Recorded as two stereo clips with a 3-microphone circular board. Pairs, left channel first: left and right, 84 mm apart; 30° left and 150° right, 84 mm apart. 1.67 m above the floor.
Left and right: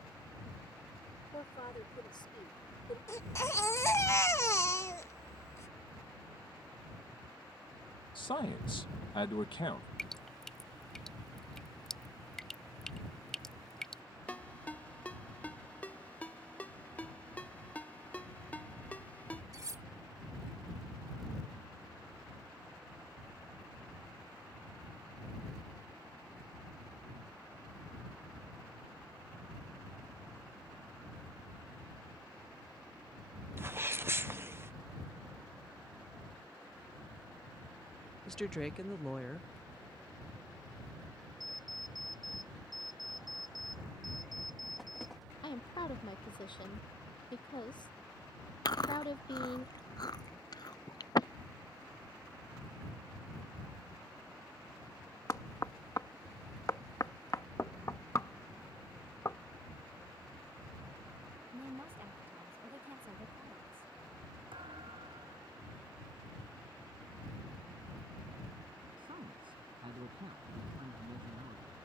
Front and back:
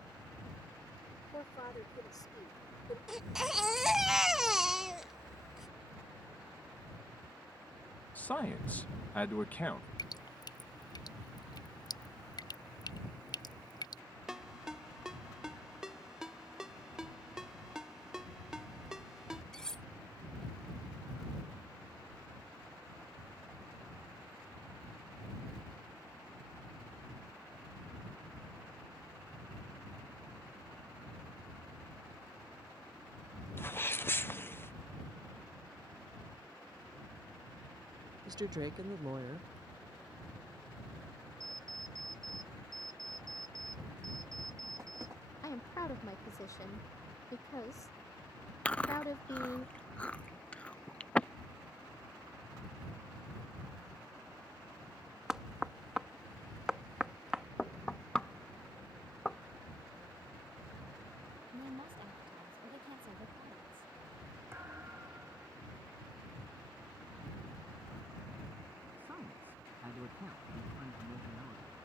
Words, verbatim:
Poor father couldn't speak. But science. Add to account. Mister Drake and the lawyer. I am proud of my position because proud of being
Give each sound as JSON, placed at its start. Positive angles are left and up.
{"t": 1.3, "sound": "a woman speaking", "azimuth_deg": 70}
{"t": 3.1, "sound": "a baby crying", "azimuth_deg": 130}
{"t": 8.2, "sound": "a man speaking", "azimuth_deg": 100}
{"t": 10.0, "sound": "dripping", "azimuth_deg": 5}
{"t": 14.3, "sound": "a ringtone", "azimuth_deg": 140}
{"t": 19.5, "sound": "cutlery clinking", "azimuth_deg": -50}
{"t": 33.6, "sound": "a sneeze", "azimuth_deg": -30}
{"t": 38.3, "sound": "a woman speaking", "azimuth_deg": 175}
{"t": 41.4, "sound": "an alarm clock", "azimuth_deg": 180}
{"t": 45.4, "sound": "a woman speaking", "azimuth_deg": 75}
{"t": 48.6, "sound": "chewing", "azimuth_deg": 100}
{"t": 55.3, "sound": "knocking", "azimuth_deg": 130}
{"t": 57.6, "sound": "knocking", "azimuth_deg": 105}
{"t": 61.5, "sound": "a woman speaking", "azimuth_deg": -155}
{"t": 64.5, "sound": "a thud", "azimuth_deg": -90}
{"t": 69.0, "sound": "a man speaking", "azimuth_deg": -80}